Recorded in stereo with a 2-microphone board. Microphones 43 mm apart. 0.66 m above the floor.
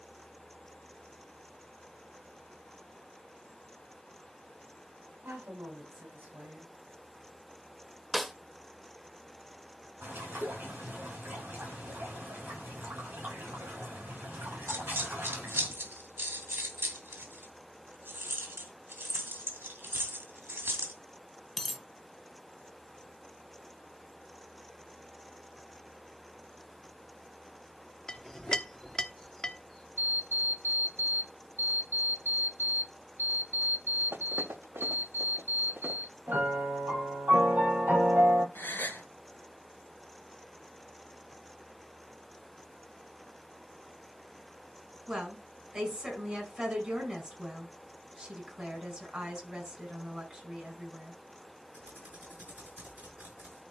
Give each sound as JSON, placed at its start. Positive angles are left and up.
{"t": 5.2, "sound": "a woman speaking", "side_deg": -50, "distance_m": 5.5}
{"t": 8.1, "sound": "a snare drum", "side_deg": -5, "distance_m": 1.2}
{"t": 10.0, "sound": "a bird", "side_deg": -60, "distance_m": 8.5}
{"t": 14.7, "sound": "a dropped coin", "side_deg": -55, "distance_m": 2.0}
{"t": 21.6, "sound": "a dropped coin", "side_deg": 5, "distance_m": 1.0}
{"t": 28.1, "sound": "a clink", "side_deg": 15, "distance_m": 0.9}
{"t": 30.0, "sound": "an alarm clock", "side_deg": -60, "distance_m": 1.0}
{"t": 36.3, "sound": "a piano", "side_deg": -50, "distance_m": 9.5}
{"t": 38.5, "sound": "a gasp", "side_deg": 55, "distance_m": 0.8}
{"t": 45.1, "sound": "a woman speaking", "side_deg": -20, "distance_m": 5.0}
{"t": 51.7, "sound": "typing on a keyboard", "side_deg": -40, "distance_m": 7.5}